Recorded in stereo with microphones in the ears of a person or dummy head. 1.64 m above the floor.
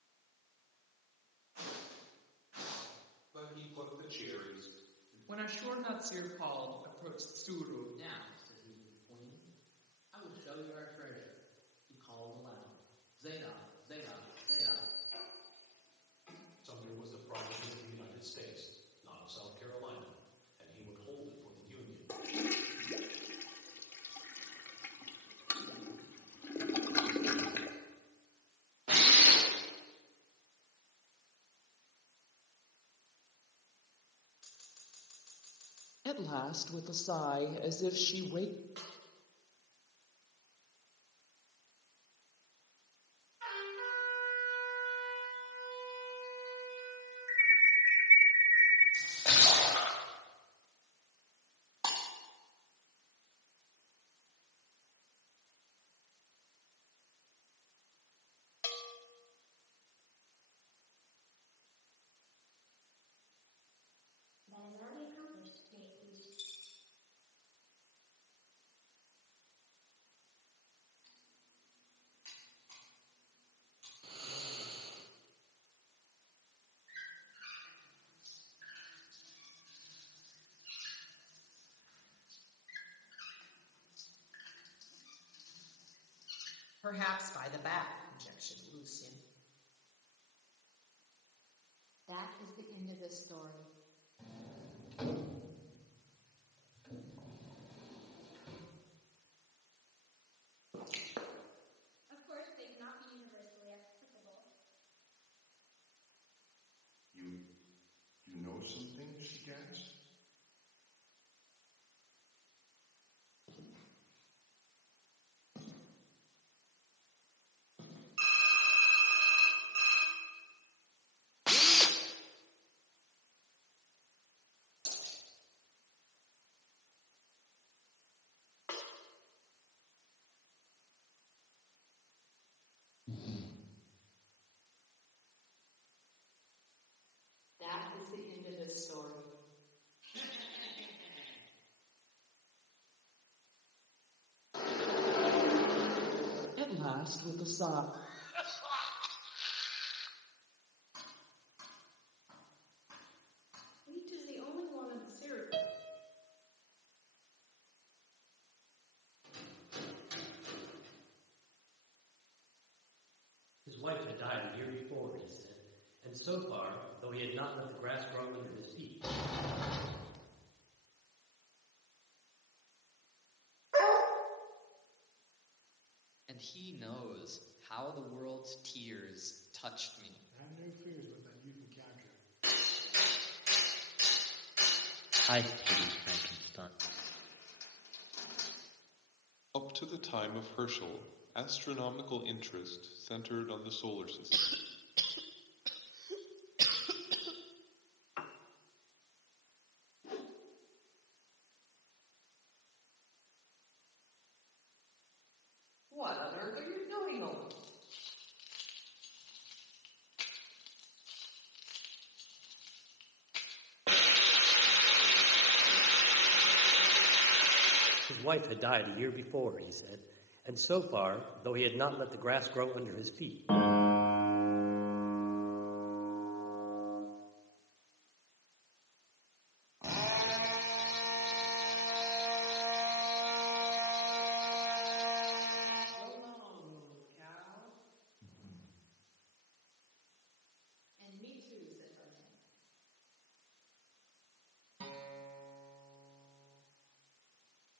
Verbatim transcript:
But he plucked the cherries. When Ashur-natsir Pal approached Suru, now, said he to the queen, I will show you our treasure. He called aloud, Zadok, Zadok, Zadok. Sumner was the property of the United States, not of South Carolina, and he would hold it for the Union. At last, with a sigh, as if she waked, perhaps by the back, conjectured Lucian. That is the end of the story. Of course, they cannot be universally applicable. You, you know something? She gasped. That is the end of this story. At last, with a sob, wheat is the only one in the cereal. His wife had died a year before, he said, and so far, though he had not let the grass grow under his feet. And he knows how the world's tears touched me. I have no fears but that you can capture it. I pity Frankenstein. Up to the time of Herschel, astronomical interest centered on the solar system. What on earth are you doing over? His wife had died a year before, he said, and so far, though he had not let the grass grow under his feet.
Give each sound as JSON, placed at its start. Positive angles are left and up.
{"t": 1.6, "sound": "footsteps", "side_deg": -60, "distance_m": 6.0}
{"t": 3.3, "sound": "a man speaking", "side_deg": -25, "distance_m": 5.0}
{"t": 5.3, "sound": "a woman speaking", "side_deg": -60, "distance_m": 1.7}
{"t": 8.0, "sound": "a man speaking", "side_deg": 5, "distance_m": 2.5}
{"t": 14.0, "sound": "a bell", "side_deg": 5, "distance_m": 4.0}
{"t": 16.6, "sound": "a man speaking", "side_deg": -5, "distance_m": 4.5}
{"t": 22.1, "sound": "a toilet flushing", "side_deg": 10, "distance_m": 0.8}
{"t": 28.9, "sound": "a drill", "side_deg": -45, "distance_m": 5.5}
{"t": 34.4, "sound": "scissors", "side_deg": 5, "distance_m": 5.0}
{"t": 36.0, "sound": "a woman speaking", "side_deg": 25, "distance_m": 0.6}
{"t": 38.8, "sound": "a snare drum", "side_deg": -70, "distance_m": 2.5}
{"t": 43.4, "sound": "a trumpet", "side_deg": -55, "distance_m": 5.5}
{"t": 47.3, "sound": "an alarm", "side_deg": -20, "distance_m": 3.5}
{"t": 48.9, "sound": "a splash", "side_deg": 10, "distance_m": 1.6}
{"t": 51.8, "sound": "breaking glass", "side_deg": -20, "distance_m": 1.4}
{"t": 58.6, "sound": "a bell", "side_deg": 10, "distance_m": 1.1}
{"t": 64.5, "sound": "a woman speaking", "side_deg": -50, "distance_m": 1.8}
{"t": 66.3, "sound": "keys jangling", "side_deg": 35, "distance_m": 2.5}
{"t": 71.0, "sound": "typing on a keyboard", "side_deg": -35, "distance_m": 3.5}
{"t": 74.0, "sound": "snoring", "side_deg": -35, "distance_m": 0.9}
{"t": 76.9, "sound": "a squeak", "side_deg": -50, "distance_m": 4.5}
{"t": 82.7, "sound": "a squeak", "side_deg": 20, "distance_m": 1.0}
{"t": 86.8, "sound": "a woman speaking", "side_deg": 55, "distance_m": 1.2}
{"t": 92.1, "sound": "a woman speaking", "side_deg": -25, "distance_m": 1.3}
{"t": 94.2, "sound": "a sliding door", "side_deg": -5, "distance_m": 3.0}
{"t": 100.7, "sound": "a pop", "side_deg": -40, "distance_m": 1.1}
{"t": 102.1, "sound": "a woman speaking", "side_deg": -55, "distance_m": 1.5}
{"t": 107.1, "sound": "a man speaking", "side_deg": -15, "distance_m": 3.0}
{"t": 113.5, "sound": "footsteps", "side_deg": 15, "distance_m": 2.5}
{"t": 118.2, "sound": "typing on a keyboard", "side_deg": -75, "distance_m": 3.0}
{"t": 121.5, "sound": "a drill", "side_deg": 0, "distance_m": 0.7}
{"t": 124.8, "sound": "a dropped coin", "side_deg": -75, "distance_m": 5.5}
{"t": 128.7, "sound": "a snare drum", "side_deg": 10, "distance_m": 1.4}
{"t": 133.1, "sound": "breathing", "side_deg": 30, "distance_m": 0.8}
{"t": 137.6, "sound": "a woman speaking", "side_deg": 5, "distance_m": 5.0}
{"t": 140.0, "sound": "laughter", "side_deg": -80, "distance_m": 4.5}
{"t": 144.5, "sound": "a whoosh", "side_deg": 20, "distance_m": 1.5}
{"t": 146.6, "sound": "a woman speaking", "side_deg": -30, "distance_m": 1.0}
{"t": 147.9, "sound": "a cough", "side_deg": 0, "distance_m": 1.2}
{"t": 150.9, "sound": "tapping", "side_deg": -20, "distance_m": 4.0}
{"t": 153.9, "sound": "a woman speaking", "side_deg": 35, "distance_m": 1.7}
{"t": 155.5, "sound": "a piano", "side_deg": -45, "distance_m": 1.4}
{"t": 159.2, "sound": "a rattle", "side_deg": -80, "distance_m": 4.5}
{"t": 163.7, "sound": "a man speaking", "side_deg": -70, "distance_m": 1.7}
{"t": 169.0, "sound": "a sliding door", "side_deg": 5, "distance_m": 2.5}
{"t": 173.7, "sound": "a dog barking", "side_deg": -15, "distance_m": 1.2}
{"t": 176.3, "sound": "a man speaking", "side_deg": 5, "distance_m": 1.1}
{"t": 180.3, "sound": "a man speaking", "side_deg": -60, "distance_m": 1.5}
{"t": 182.4, "sound": "hammering", "side_deg": -50, "distance_m": 2.5}
{"t": 185.3, "sound": "a man speaking", "side_deg": -5, "distance_m": 0.6}
{"t": 186.8, "sound": "a cupboard door", "side_deg": 15, "distance_m": 1.1}
{"t": 189.5, "sound": "a man speaking", "side_deg": 40, "distance_m": 0.7}
{"t": 194.3, "sound": "a cough", "side_deg": -20, "distance_m": 0.6}
{"t": 198.2, "sound": "a piano", "side_deg": 80, "distance_m": 0.6}
{"t": 200.0, "sound": "a whoosh", "side_deg": 40, "distance_m": 0.6}
{"t": 205.9, "sound": "a woman speaking", "side_deg": -15, "distance_m": 3.0}
{"t": 207.5, "sound": "keys jangling", "side_deg": 20, "distance_m": 0.6}
{"t": 213.9, "sound": "a hiss", "side_deg": -35, "distance_m": 1.9}
{"t": 218.1, "sound": "a man speaking", "side_deg": -20, "distance_m": 0.6}
{"t": 223.5, "sound": "a piano", "side_deg": 5, "distance_m": 1.7}
{"t": 229.8, "sound": "a drill", "side_deg": -15, "distance_m": 1.8}
{"t": 236.0, "sound": "a woman speaking", "side_deg": -15, "distance_m": 2.5}
{"t": 238.2, "sound": "breathing", "side_deg": 10, "distance_m": 0.7}
{"t": 241.0, "sound": "a woman speaking", "side_deg": -70, "distance_m": 3.5}
{"t": 244.8, "sound": "a guitar", "side_deg": -35, "distance_m": 1.4}